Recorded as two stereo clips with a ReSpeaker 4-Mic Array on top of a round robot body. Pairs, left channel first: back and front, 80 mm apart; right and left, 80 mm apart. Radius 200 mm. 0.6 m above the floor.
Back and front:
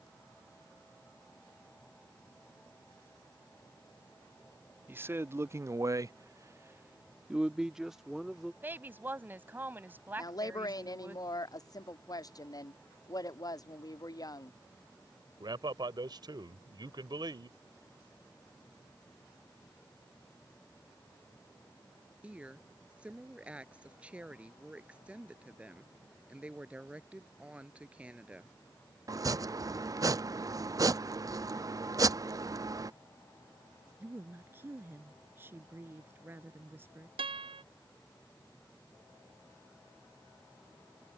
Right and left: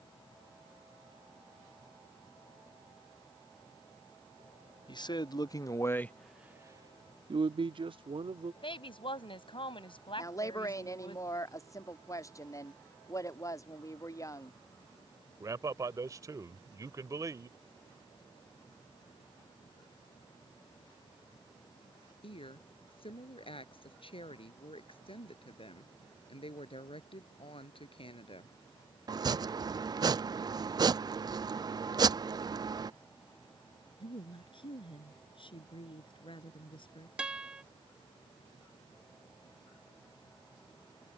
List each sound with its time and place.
4.9 s a man speaking: 65° right; by 8.5 s 90° left
8.6 s a woman speaking: 70° right
10.2 s a woman speaking: 140° right
15.4 s a man speaking: 40° left
22.2 s a woman speaking: 75° right
29.1 s chopping: 50° left
34.0 s a woman speaking: 65° right
37.2 s a guitar: 10° left